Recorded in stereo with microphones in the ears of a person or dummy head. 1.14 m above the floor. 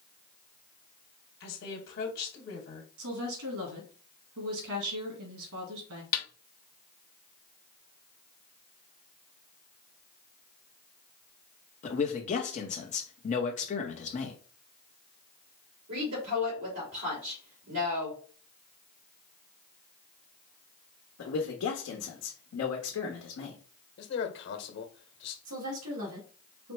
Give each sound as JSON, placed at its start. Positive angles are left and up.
{"t": 1.4, "sound": "a woman speaking", "side_deg": 55, "distance_m": 1.5}
{"t": 3.0, "sound": "a woman speaking", "side_deg": -75, "distance_m": 1.7}
{"t": 6.1, "sound": "a snare drum", "side_deg": 50, "distance_m": 0.9}
{"t": 11.8, "sound": "a man speaking", "side_deg": 35, "distance_m": 0.9}
{"t": 15.9, "sound": "a woman speaking", "side_deg": -75, "distance_m": 2.5}
{"t": 21.2, "sound": "a man speaking", "side_deg": 75, "distance_m": 1.1}
{"t": 24.0, "sound": "a man speaking", "side_deg": 60, "distance_m": 1.2}
{"t": 25.4, "sound": "a woman speaking", "side_deg": -80, "distance_m": 1.5}